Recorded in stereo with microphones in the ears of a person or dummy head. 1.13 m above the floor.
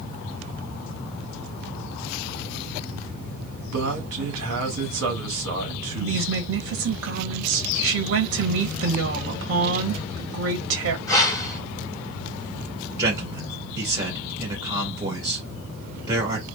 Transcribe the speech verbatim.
But it has its other side, too. These magnificent garments. She went to meet the gnome upon great terror. Gentlemen, he said in a calm voice, there are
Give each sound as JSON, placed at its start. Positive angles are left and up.
{"t": 3.7, "sound": "a man speaking", "side_deg": -70, "distance_m": 1.6}
{"t": 6.0, "sound": "a woman speaking", "side_deg": -65, "distance_m": 1.2}
{"t": 11.1, "sound": "breathing", "side_deg": 15, "distance_m": 1.0}
{"t": 13.0, "sound": "a man speaking", "side_deg": -20, "distance_m": 1.8}